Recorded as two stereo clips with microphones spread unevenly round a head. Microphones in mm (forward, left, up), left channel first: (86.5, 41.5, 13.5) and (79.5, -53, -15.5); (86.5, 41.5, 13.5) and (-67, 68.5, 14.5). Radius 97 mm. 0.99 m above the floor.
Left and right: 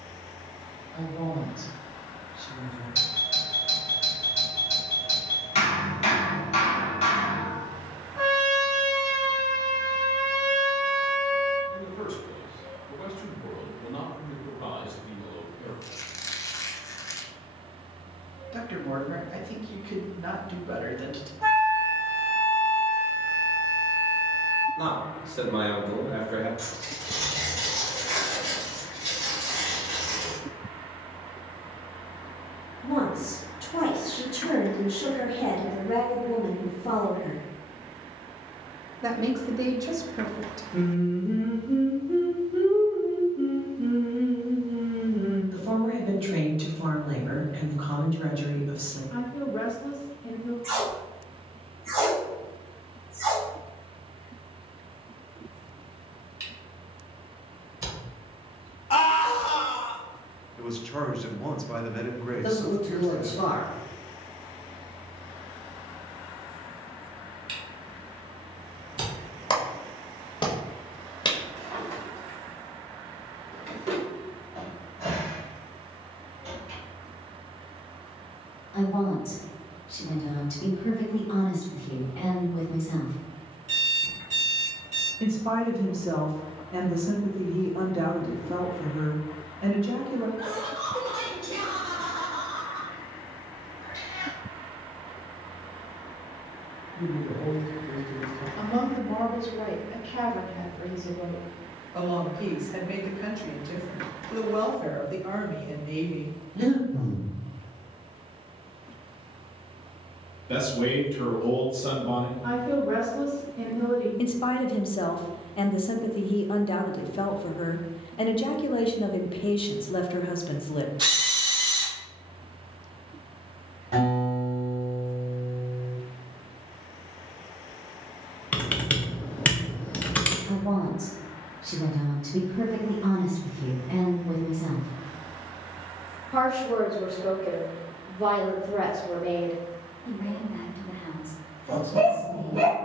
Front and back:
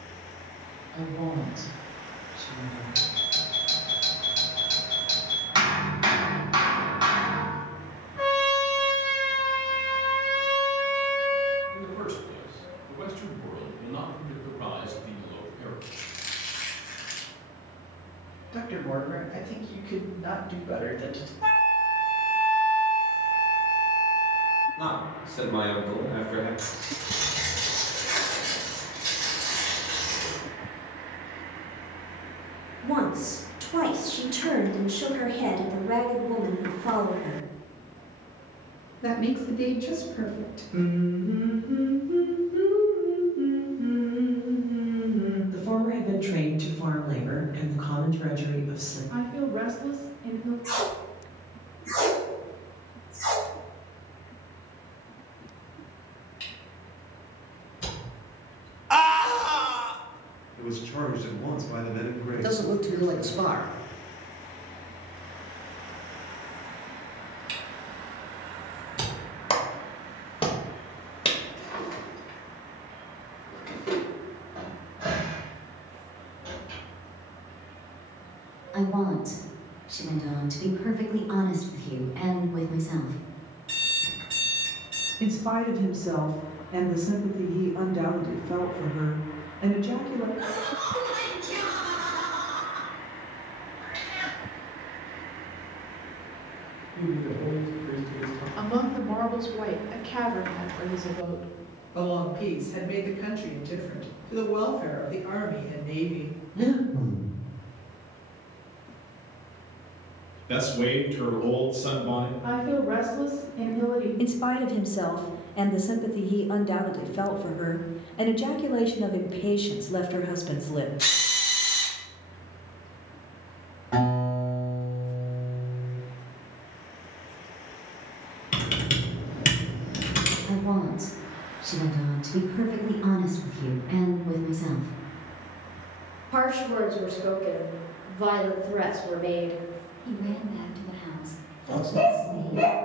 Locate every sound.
0.9 s a woman speaking: straight behind, 1.3 m
3.0 s a doorbell: 150° right, 1.5 m
5.5 s hammering: 115° left, 0.8 m
8.2 s a trumpet: 40° right, 1.5 m
11.7 s a man speaking: 145° left, 1.2 m
15.8 s a squeak: 25° left, 0.6 m
18.5 s a man speaking: 75° right, 1.0 m
21.4 s a flute: 25° right, 0.9 m
24.8 s a man speaking: 55° right, 2.0 m
26.6 s tearing paper: 140° right, 1.3 m
32.8 s a woman speaking: 150° left, 0.7 m
39.0 s a woman speaking: 50° right, 0.7 m
40.7 s singing: 145° right, 1.4 m
45.5 s a woman speaking: 85° right, 1.8 m
49.1 s a woman speaking: 170° left, 0.6 m
50.6 s tape being pulled: 85° right, 1.9 m
56.4 s a camera shutter: 35° right, 1.6 m
58.9 s a scream: 85° left, 0.6 m
60.6 s a man speaking: 15° right, 0.8 m
62.3 s a man speaking: 140° left, 0.6 m
67.5 s a camera shutter: 140° right, 0.5 m
69.5 s a clap: 50° left, 0.8 m
71.6 s a drawer: 100° right, 1.7 m
74.5 s a cupboard door: 125° right, 1.0 m
78.7 s a woman speaking: 100° left, 1.1 m
83.7 s an alarm clock: 125° right, 1.0 m
85.2 s a woman speaking: 125° right, 0.6 m
90.4 s laughter: 150° right, 1.2 m
93.8 s a cat meowing: 90° left, 1.3 m
97.0 s a man speaking: 170° left, 1.4 m
98.6 s a woman speaking: 85° left, 0.9 m
101.9 s a woman speaking: 50° right, 1.9 m
106.5 s breathing: 105° right, 0.8 m
110.5 s a man speaking: 135° right, 0.9 m
112.4 s a woman speaking: 110° right, 0.9 m
114.2 s a woman speaking: 50° left, 0.5 m
121.0 s a drill: 50° right, 0.9 m
123.9 s a guitar: 105° right, 1.4 m
128.5 s typing on a keyboard: straight ahead, 0.6 m
130.5 s a woman speaking: 150° right, 0.5 m
136.3 s a woman speaking: 165° right, 0.8 m
140.1 s a woman speaking: straight ahead, 0.7 m
141.7 s a dog barking: 65° right, 1.4 m